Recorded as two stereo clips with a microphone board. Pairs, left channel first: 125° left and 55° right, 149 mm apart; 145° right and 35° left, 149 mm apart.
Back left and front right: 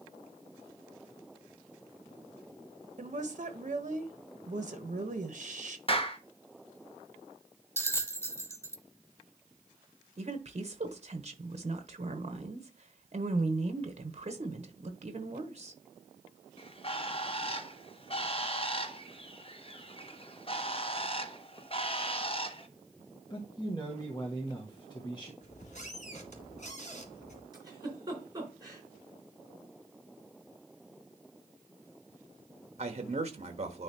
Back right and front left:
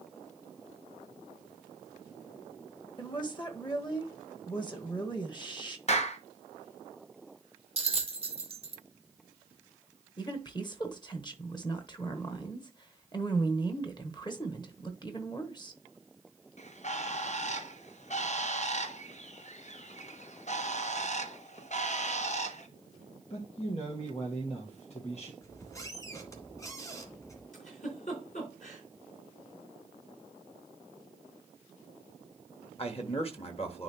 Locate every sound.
3.0 s a woman speaking: 90° right, 1.2 m
5.9 s a clap: 175° left, 0.9 m
7.8 s a bell: 60° left, 0.8 m
10.2 s a woman speaking: 90° right, 1.1 m
16.6 s a bird: 175° left, 0.8 m
23.3 s a man speaking: straight behind, 1.3 m
25.4 s a squeak: 150° left, 2 m
27.5 s a giggle: 120° right, 3.5 m
32.8 s a man speaking: 100° right, 1.3 m